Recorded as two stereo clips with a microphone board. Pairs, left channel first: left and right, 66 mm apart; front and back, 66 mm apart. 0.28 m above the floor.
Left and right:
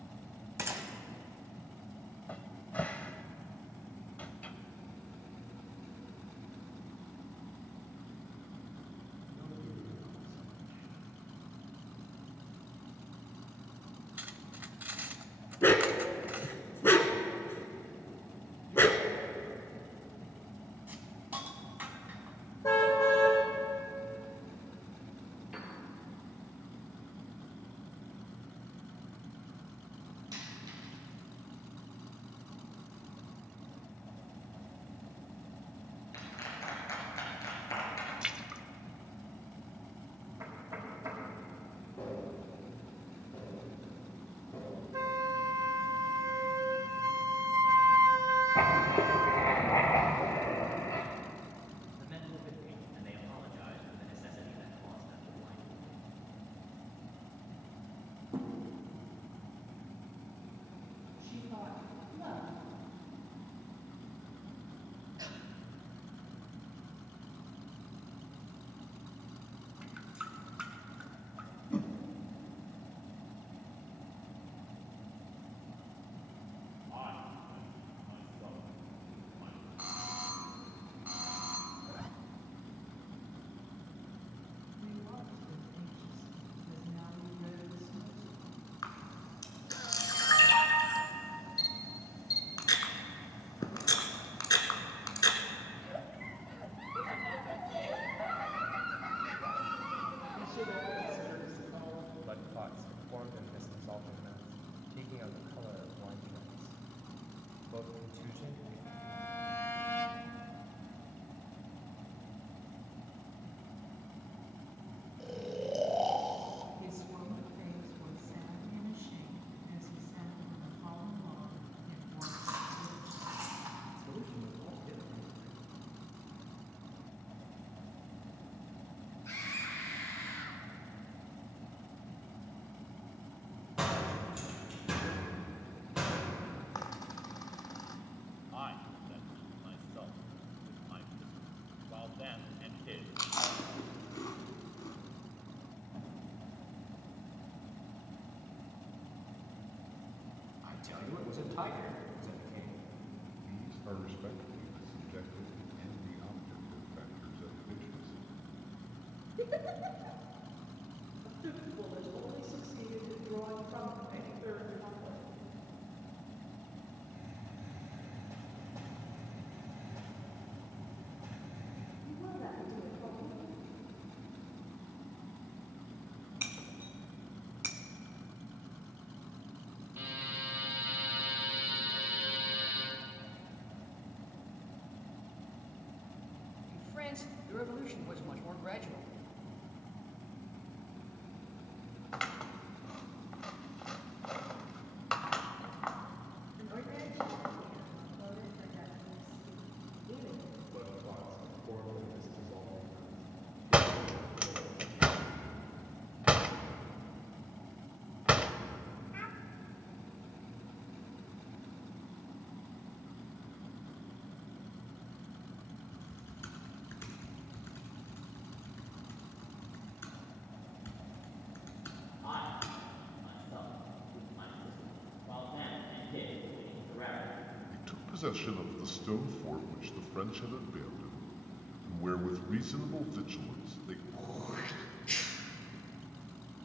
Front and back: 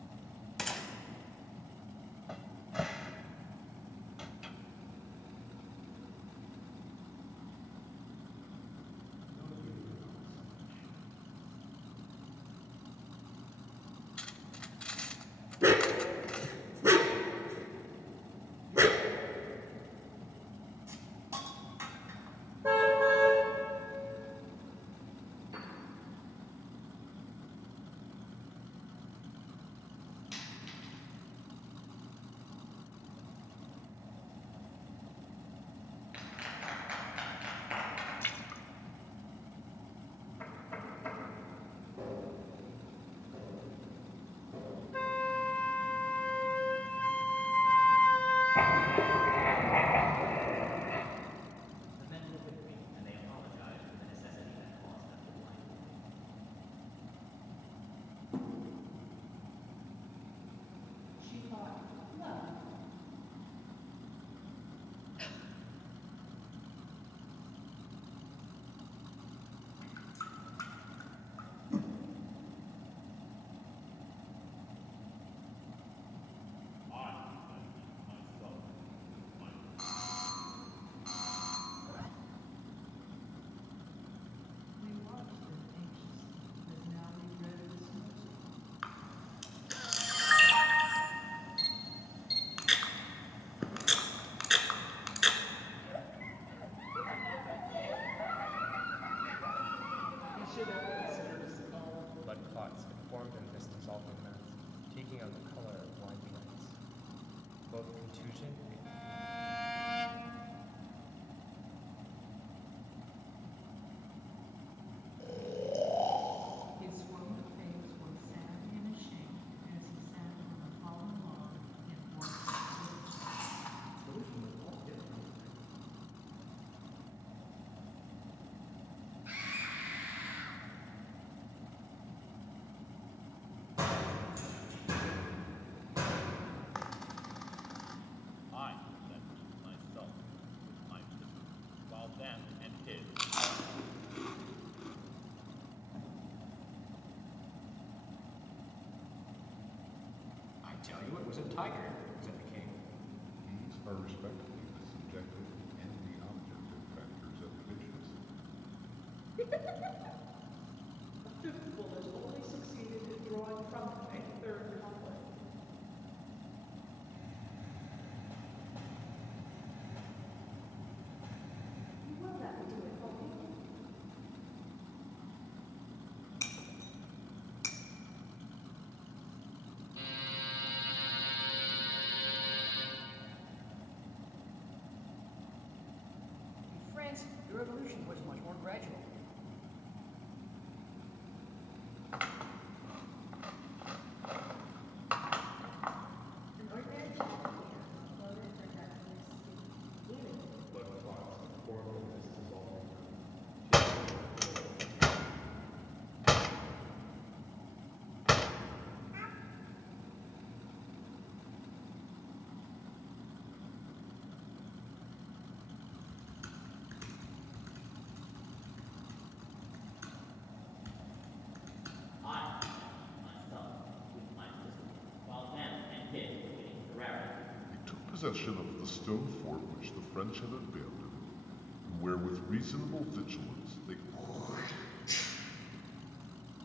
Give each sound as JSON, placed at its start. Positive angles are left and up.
{"t": 0.6, "sound": "a gunshot", "azimuth_deg": -80, "distance_m": 1.4}
{"t": 2.3, "sound": "a cupboard door", "azimuth_deg": 110, "distance_m": 0.7}
{"t": 9.3, "sound": "a man speaking", "azimuth_deg": -55, "distance_m": 2.5}
{"t": 14.2, "sound": "cutlery clinking", "azimuth_deg": -60, "distance_m": 0.5}
{"t": 15.6, "sound": "a dog barking", "azimuth_deg": 140, "distance_m": 1.0}
{"t": 20.9, "sound": "a hiss", "azimuth_deg": -145, "distance_m": 1.3}
{"t": 22.6, "sound": "a car horn", "azimuth_deg": 125, "distance_m": 4.5}
{"t": 25.5, "sound": "a piano", "azimuth_deg": -170, "distance_m": 3.5}
{"t": 30.3, "sound": "a dropped coin", "azimuth_deg": -95, "distance_m": 4.0}
{"t": 36.1, "sound": "a clap", "azimuth_deg": 115, "distance_m": 4.5}
{"t": 38.2, "sound": "a splash", "azimuth_deg": -20, "distance_m": 0.6}
{"t": 40.4, "sound": "knocking", "azimuth_deg": -60, "distance_m": 5.5}
{"t": 42.0, "sound": "tapping", "azimuth_deg": 135, "distance_m": 6.5}
{"t": 44.9, "sound": "a flute", "azimuth_deg": -65, "distance_m": 0.6}
{"t": 48.5, "sound": "writing", "azimuth_deg": 55, "distance_m": 2.0}
{"t": 52.0, "sound": "a man speaking", "azimuth_deg": -20, "distance_m": 3.0}
{"t": 58.3, "sound": "a thud", "azimuth_deg": -105, "distance_m": 4.0}
{"t": 61.2, "sound": "a woman speaking", "azimuth_deg": -130, "distance_m": 5.0}
{"t": 65.2, "sound": "breathing", "azimuth_deg": -75, "distance_m": 1.3}
{"t": 69.8, "sound": "a running tap", "azimuth_deg": -20, "distance_m": 1.5}
{"t": 71.7, "sound": "a whoosh", "azimuth_deg": 160, "distance_m": 1.4}
{"t": 76.9, "sound": "a man speaking", "azimuth_deg": -100, "distance_m": 5.0}
{"t": 79.8, "sound": "a doorbell", "azimuth_deg": -65, "distance_m": 1.7}
{"t": 81.8, "sound": "a zipper", "azimuth_deg": -155, "distance_m": 0.8}
{"t": 84.8, "sound": "a woman speaking", "azimuth_deg": -115, "distance_m": 2.0}
{"t": 88.8, "sound": "a camera shutter", "azimuth_deg": 95, "distance_m": 1.2}
{"t": 95.8, "sound": "a giggle", "azimuth_deg": -5, "distance_m": 0.8}
{"t": 100.3, "sound": "a woman speaking", "azimuth_deg": -95, "distance_m": 4.5}
{"t": 102.2, "sound": "a man speaking", "azimuth_deg": -95, "distance_m": 1.1}
{"t": 108.8, "sound": "a violin", "azimuth_deg": 95, "distance_m": 0.9}
{"t": 115.2, "sound": "snoring", "azimuth_deg": -5, "distance_m": 1.3}
{"t": 116.8, "sound": "a woman speaking", "azimuth_deg": -125, "distance_m": 2.5}
{"t": 122.2, "sound": "chewing", "azimuth_deg": -55, "distance_m": 4.5}
{"t": 123.9, "sound": "a man speaking", "azimuth_deg": -50, "distance_m": 3.0}
{"t": 129.2, "sound": "a scream", "azimuth_deg": 130, "distance_m": 3.0}
{"t": 133.8, "sound": "a door slam", "azimuth_deg": -170, "distance_m": 7.0}
{"t": 136.8, "sound": "a dropped coin", "azimuth_deg": 85, "distance_m": 0.7}
{"t": 138.5, "sound": "a man speaking", "azimuth_deg": -40, "distance_m": 0.9}
{"t": 143.2, "sound": "chewing", "azimuth_deg": 80, "distance_m": 1.0}
{"t": 145.9, "sound": "a thud", "azimuth_deg": -105, "distance_m": 5.5}
{"t": 150.6, "sound": "a man speaking", "azimuth_deg": -80, "distance_m": 2.0}
{"t": 153.4, "sound": "a man speaking", "azimuth_deg": -125, "distance_m": 0.9}
{"t": 159.4, "sound": "a giggle", "azimuth_deg": -65, "distance_m": 0.8}
{"t": 161.2, "sound": "a woman speaking", "azimuth_deg": -75, "distance_m": 4.5}
{"t": 167.1, "sound": "a hiss", "azimuth_deg": -130, "distance_m": 6.0}
{"t": 172.1, "sound": "a woman speaking", "azimuth_deg": 95, "distance_m": 6.0}
{"t": 176.4, "sound": "breaking glass", "azimuth_deg": -35, "distance_m": 1.1}
{"t": 180.0, "sound": "a buzzer", "azimuth_deg": -145, "distance_m": 3.5}
{"t": 186.7, "sound": "a man speaking", "azimuth_deg": 160, "distance_m": 1.1}
{"t": 192.1, "sound": "scissors", "azimuth_deg": 160, "distance_m": 0.8}
{"t": 196.6, "sound": "a woman speaking", "azimuth_deg": -40, "distance_m": 4.0}
{"t": 200.7, "sound": "a man speaking", "azimuth_deg": -65, "distance_m": 5.5}
{"t": 203.7, "sound": "a door slam", "azimuth_deg": -85, "distance_m": 0.6}
{"t": 209.1, "sound": "a child speaking", "azimuth_deg": 150, "distance_m": 1.2}
{"t": 215.9, "sound": "typing on a keyboard", "azimuth_deg": 140, "distance_m": 1.5}
{"t": 222.2, "sound": "a man speaking", "azimuth_deg": 85, "distance_m": 4.5}
{"t": 227.7, "sound": "a man speaking", "azimuth_deg": -35, "distance_m": 0.9}
{"t": 234.1, "sound": "throat clearing", "azimuth_deg": 20, "distance_m": 2.5}